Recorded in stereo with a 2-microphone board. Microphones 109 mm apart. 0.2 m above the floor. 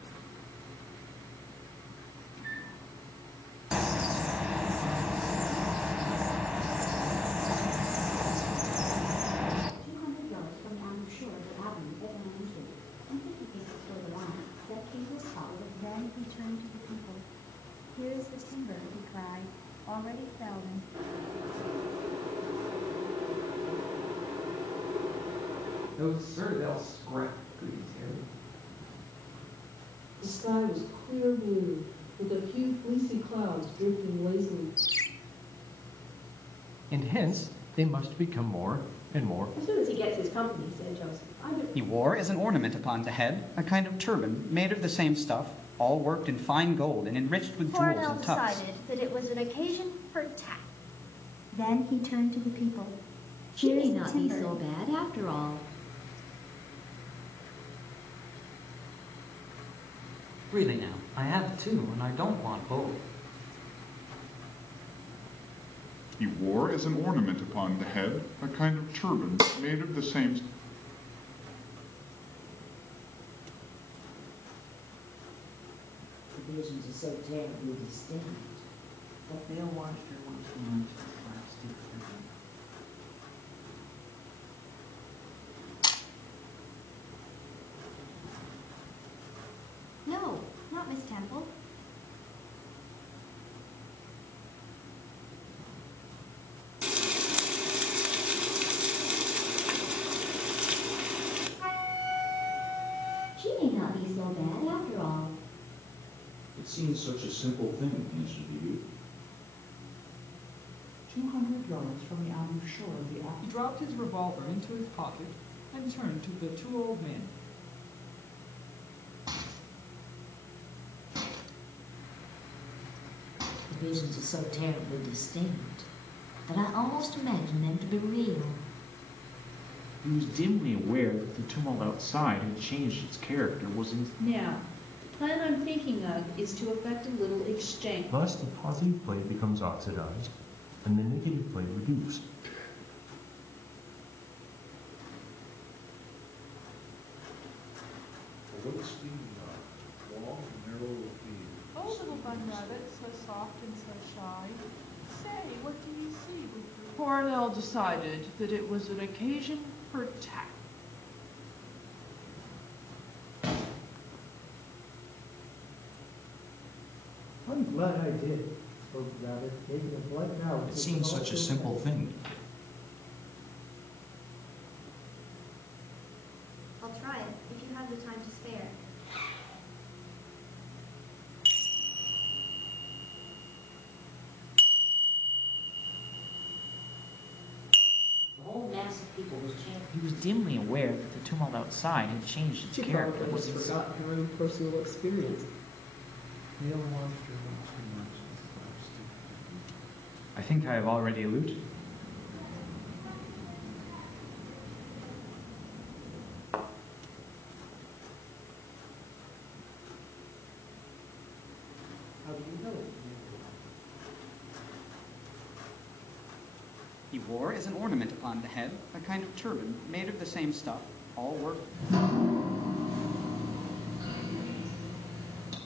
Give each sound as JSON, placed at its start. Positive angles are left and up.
{"t": 2.4, "sound": "a microwave", "side_deg": 35, "distance_m": 1.9}
{"t": 3.7, "sound": "a bird", "side_deg": -10, "distance_m": 1.2}
{"t": 9.8, "sound": "a woman speaking", "side_deg": 55, "distance_m": 6.0}
{"t": 15.8, "sound": "a woman speaking", "side_deg": 30, "distance_m": 1.7}
{"t": 20.9, "sound": "boiling", "side_deg": -20, "distance_m": 10.0}
{"t": 26.0, "sound": "a woman speaking", "side_deg": -20, "distance_m": 3.5}
{"t": 30.2, "sound": "a woman speaking", "side_deg": -60, "distance_m": 5.5}
{"t": 34.8, "sound": "a ringtone", "side_deg": 30, "distance_m": 0.6}
{"t": 36.9, "sound": "a man speaking", "side_deg": -20, "distance_m": 1.3}
{"t": 39.6, "sound": "a woman speaking", "side_deg": 55, "distance_m": 8.0}
{"t": 41.8, "sound": "a man speaking", "side_deg": -5, "distance_m": 1.0}
{"t": 47.7, "sound": "a woman speaking", "side_deg": 20, "distance_m": 1.1}
{"t": 51.5, "sound": "a woman speaking", "side_deg": 25, "distance_m": 1.8}
{"t": 53.6, "sound": "a woman speaking", "side_deg": 0, "distance_m": 2.0}
{"t": 60.5, "sound": "a man speaking", "side_deg": -20, "distance_m": 1.8}
{"t": 66.2, "sound": "a man speaking", "side_deg": 10, "distance_m": 1.3}
{"t": 69.4, "sound": "a snare drum", "side_deg": -35, "distance_m": 0.8}
{"t": 76.4, "sound": "a woman speaking", "side_deg": 65, "distance_m": 5.0}
{"t": 79.5, "sound": "a man speaking", "side_deg": -20, "distance_m": 1.5}
{"t": 85.8, "sound": "a camera shutter", "side_deg": 40, "distance_m": 0.9}
{"t": 90.1, "sound": "a woman speaking", "side_deg": 45, "distance_m": 1.4}
{"t": 96.8, "sound": "frying", "side_deg": -10, "distance_m": 1.2}
{"t": 101.6, "sound": "a flute", "side_deg": -5, "distance_m": 3.0}
{"t": 103.4, "sound": "a woman speaking", "side_deg": 60, "distance_m": 4.5}
{"t": 106.6, "sound": "a man speaking", "side_deg": -10, "distance_m": 7.5}
{"t": 111.1, "sound": "a woman speaking", "side_deg": 10, "distance_m": 4.5}
{"t": 113.4, "sound": "a man speaking", "side_deg": 45, "distance_m": 1.9}
{"t": 119.3, "sound": "a rattle", "side_deg": -35, "distance_m": 1.1}
{"t": 123.7, "sound": "a woman speaking", "side_deg": 45, "distance_m": 2.0}
{"t": 130.0, "sound": "a man speaking", "side_deg": 5, "distance_m": 1.2}
{"t": 134.2, "sound": "a woman speaking", "side_deg": 0, "distance_m": 4.0}
{"t": 138.1, "sound": "a man speaking", "side_deg": -30, "distance_m": 1.5}
{"t": 142.4, "sound": "whispering", "side_deg": 40, "distance_m": 2.5}
{"t": 148.5, "sound": "a man speaking", "side_deg": 10, "distance_m": 4.0}
{"t": 151.8, "sound": "a woman speaking", "side_deg": 30, "distance_m": 1.4}
{"t": 157.0, "sound": "a woman speaking", "side_deg": 5, "distance_m": 1.2}
{"t": 163.4, "sound": "an explosion", "side_deg": -20, "distance_m": 7.5}
{"t": 167.5, "sound": "a man speaking", "side_deg": 75, "distance_m": 6.5}
{"t": 170.7, "sound": "a man speaking", "side_deg": 5, "distance_m": 2.0}
{"t": 172.2, "sound": "a cupboard door", "side_deg": 0, "distance_m": 7.0}
{"t": 176.8, "sound": "a woman speaking", "side_deg": -15, "distance_m": 3.0}
{"t": 179.0, "sound": "a zipper", "side_deg": 65, "distance_m": 2.5}
{"t": 181.4, "sound": "a chime", "side_deg": -55, "distance_m": 1.3}
{"t": 188.4, "sound": "a man speaking", "side_deg": 5, "distance_m": 7.5}
{"t": 189.9, "sound": "a man speaking", "side_deg": 10, "distance_m": 1.0}
{"t": 192.7, "sound": "a woman speaking", "side_deg": 65, "distance_m": 3.0}
{"t": 196.6, "sound": "a man speaking", "side_deg": -25, "distance_m": 3.0}
{"t": 200.4, "sound": "a man speaking", "side_deg": 10, "distance_m": 1.0}
{"t": 201.7, "sound": "a child speaking", "side_deg": -40, "distance_m": 7.0}
{"t": 206.5, "sound": "a thud", "side_deg": -15, "distance_m": 2.5}
{"t": 212.2, "sound": "a man speaking", "side_deg": -5, "distance_m": 4.0}
{"t": 217.1, "sound": "a man speaking", "side_deg": -5, "distance_m": 1.1}
{"t": 221.7, "sound": "dripping", "side_deg": -30, "distance_m": 4.0}